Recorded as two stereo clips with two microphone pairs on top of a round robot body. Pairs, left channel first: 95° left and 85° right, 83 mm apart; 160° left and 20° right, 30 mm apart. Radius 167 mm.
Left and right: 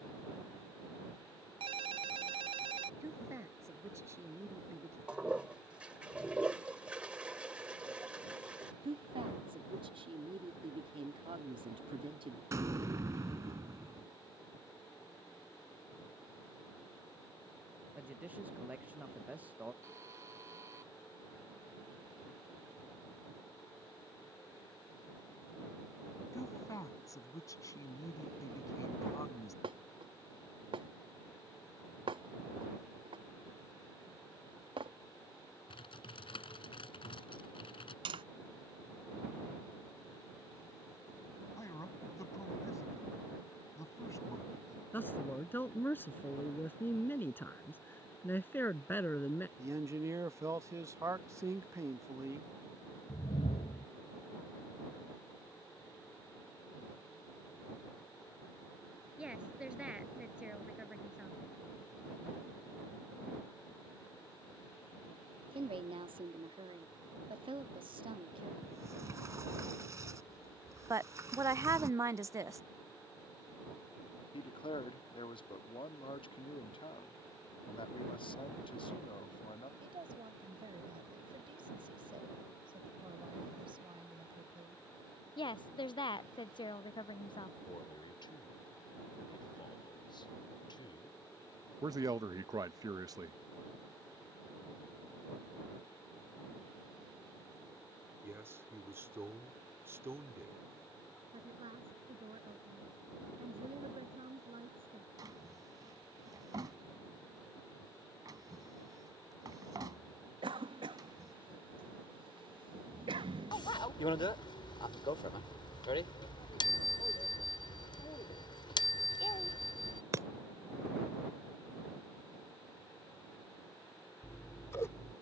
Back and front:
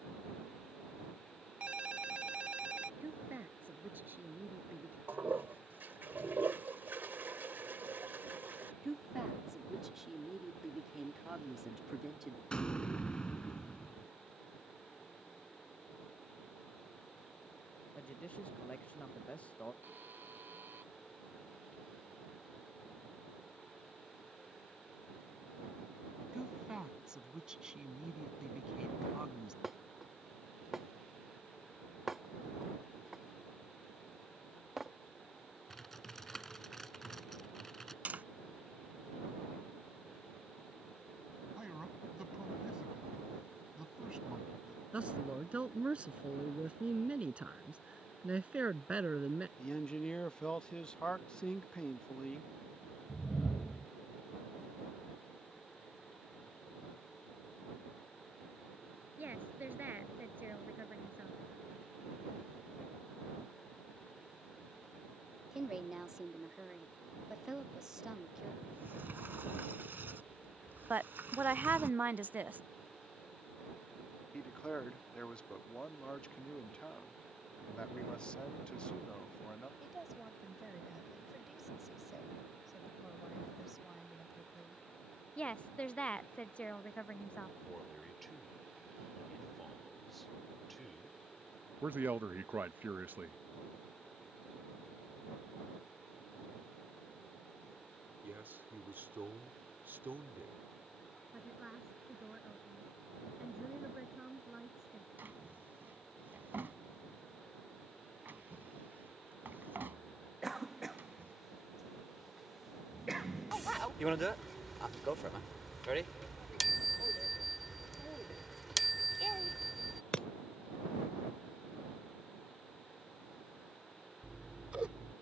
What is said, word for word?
No facts of which she immediately became. No facts of which she immediately became cognizant prevented. A judicious collection of the best stock. No facts of which she immediately became cognizant. Higher up, the prolific, the first market. Thus the Lord dealt mercifully with me many times, and I fared better than many. The engineer felt his heart sink painfully. Yes, there's that, said Gerald, recovering himself. Finlay now seemed in a hurry, but Philip was stung purely. But what I have in mind is this. He declared there was but one large canoe in town, and that we must send to Suno for another. He does want them very badly, for decency's sake, said the poor wife of this wine in a cuckoo. Yes, there's that, said Cyril, recovering himself. Corollary two. Follows. Two. Where's the elder? He cried furiously. Yes, he was stoned, stone dead. But at last the door opened, and Julie Le Breton's light stepped in. Oh, wow! You want to do it? Uh, go for it, man. Ready? Hold it. Hold it. Scary.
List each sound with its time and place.
1.6 s a ringtone: 80° right
3.0 s a woman speaking: 30° right
5.1 s a toilet flushing: 10° right
8.8 s a woman speaking: 105° right
12.5 s an explosion: 140° right
17.9 s a man speaking: 160° right
19.8 s a buzzer: 30° right
26.3 s a woman speaking: 45° left
29.6 s dishes clattering: 105° right
35.7 s typing on a keyboard: 80° left
38.0 s tapping: 65° right
41.6 s a man speaking: 40° left
44.9 s a man speaking: 30° left
49.6 s a man speaking: 140° right
53.1 s a whoosh: 100° left
59.2 s a woman speaking: 5° right
65.5 s a woman speaking: 95° right
68.6 s a sliding door: 30° right
70.9 s a woman speaking: 30° right
74.3 s a man speaking: 100° left
79.8 s a woman speaking: 105° right
85.4 s a woman speaking: 105° left
87.7 s a man speaking: 70° left
91.8 s a man speaking: 40° right
98.2 s a man speaking: 25° right
101.3 s a woman speaking: 95° right
105.2 s a drawer: 40° right
110.4 s a cough: 105° right
113.5 s a bicycle bell: 65° left
120.1 s breaking glass: 140° right
124.2 s scissors: 30° left